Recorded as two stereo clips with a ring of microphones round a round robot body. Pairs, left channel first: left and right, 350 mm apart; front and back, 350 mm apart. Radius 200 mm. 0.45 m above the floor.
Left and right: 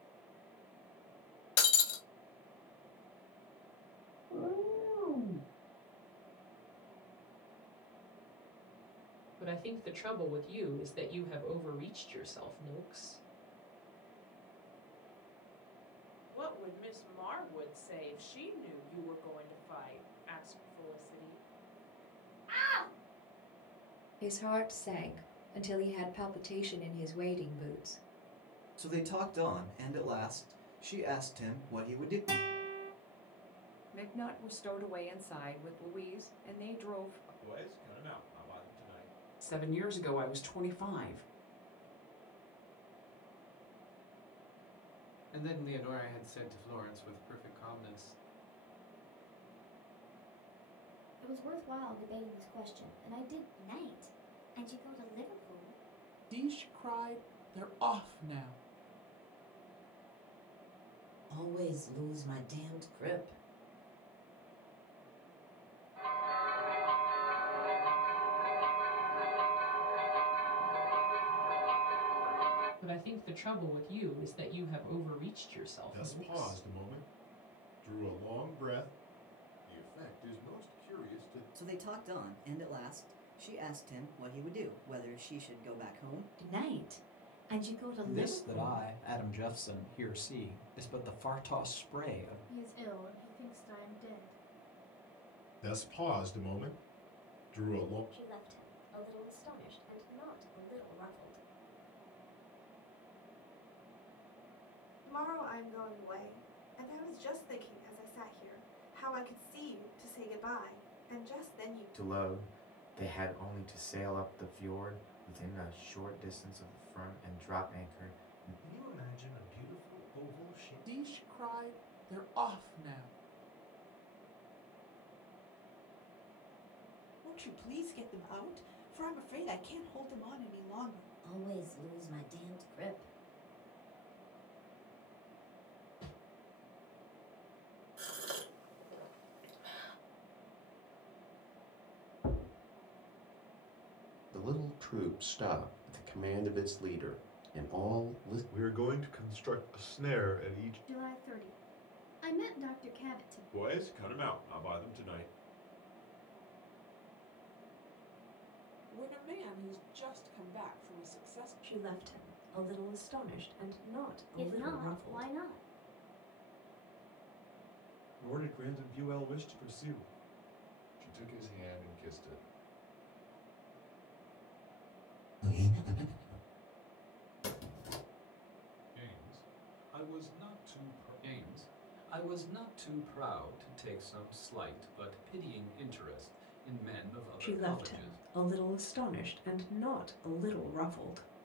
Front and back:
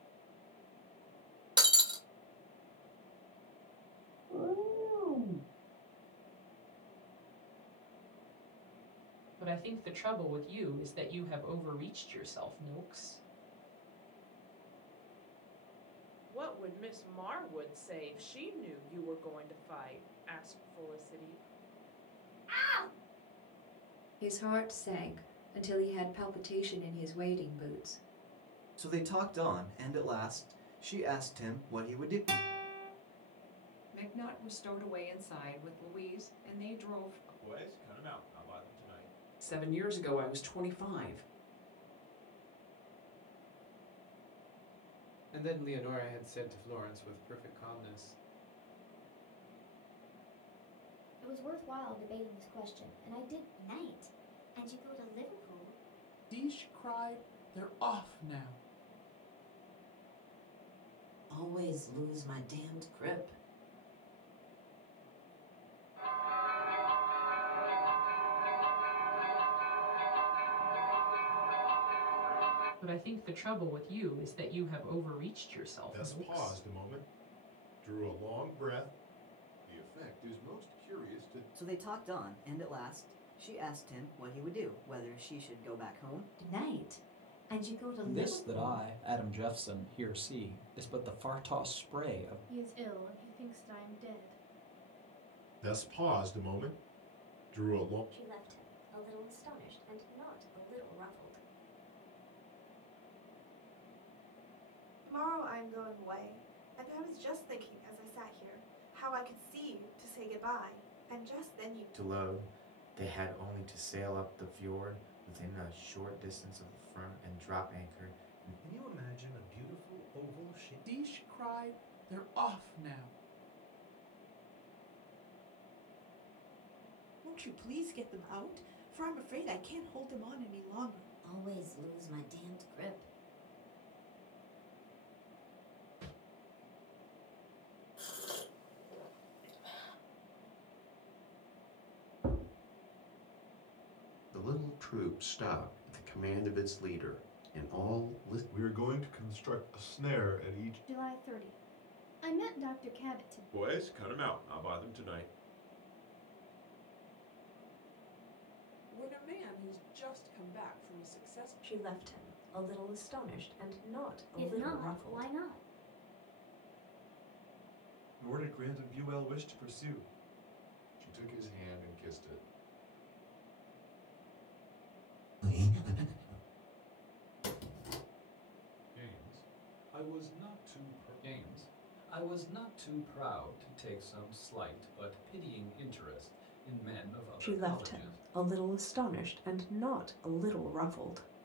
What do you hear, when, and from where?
1.6 s breaking glass: 105° left, 0.9 m
4.3 s a cat meowing: 175° left, 1.8 m
9.4 s a woman speaking: straight behind, 1.9 m
16.3 s a woman speaking: 90° left, 1.0 m
22.5 s a shout: 160° right, 2.5 m
24.2 s a woman speaking: 35° left, 1.1 m
28.8 s a man speaking: 140° right, 0.9 m
32.3 s a guitar: 170° right, 1.1 m
33.9 s a woman speaking: 5° left, 1.1 m
37.4 s a man speaking: 145° right, 1.9 m
39.4 s a woman speaking: 45° left, 1.2 m
45.3 s a man speaking: 55° left, 1.0 m
51.2 s a woman speaking: 85° right, 1.2 m
53.6 s a woman speaking: 30° left, 1.6 m
56.3 s a woman speaking: 45° right, 0.7 m
61.3 s a woman speaking: 150° right, 1.4 m
66.0 s a bell: 55° right, 1.5 m
72.8 s a woman speaking: 165° left, 2 m
75.9 s a man speaking: 140° right, 1.6 m
79.7 s a man speaking: 140° left, 1.1 m
81.5 s a man speaking: 100° right, 0.7 m
86.4 s a woman speaking: 75° right, 1.1 m
88.0 s a man speaking: 120° left, 0.8 m
92.5 s a woman speaking: 160° left, 0.9 m
95.6 s a man speaking: 145° left, 2.5 m
98.1 s a woman speaking: 175° right, 1.9 m
105.1 s a woman speaking: 145° left, 1.6 m
111.9 s a man speaking: 175° left, 1.1 m
118.6 s a man speaking: 95° left, 1.1 m
120.9 s a woman speaking: 155° right, 0.7 m
127.2 s a woman speaking: 145° left, 0.9 m
131.2 s a woman speaking: 175° left, 1.5 m
136.0 s a whoosh: 165° left, 1.1 m
138.0 s a gasp: 70° right, 1.1 m
142.2 s a thud: 140° left, 0.8 m
144.3 s a man speaking: 20° right, 1.1 m
148.5 s a man speaking: 5° left, 1.3 m
150.9 s a woman speaking: 50° left, 1.0 m
153.5 s a man speaking: 145° left, 0.9 m
158.9 s a woman speaking: 35° right, 0.9 m
161.6 s a woman speaking: 90° right, 1.5 m
164.4 s a woman speaking: 175° right, 0.7 m
168.2 s a man speaking: 165° left, 1.5 m
171.0 s a man speaking: 155° right, 1.8 m
175.4 s breathing: 170° right, 1.5 m
177.4 s a squeak: 35° left, 1.1 m
178.9 s a man speaking: 125° right, 1.2 m
181.2 s a man speaking: 75° right, 1.4 m
187.4 s a woman speaking: 110° left, 0.9 m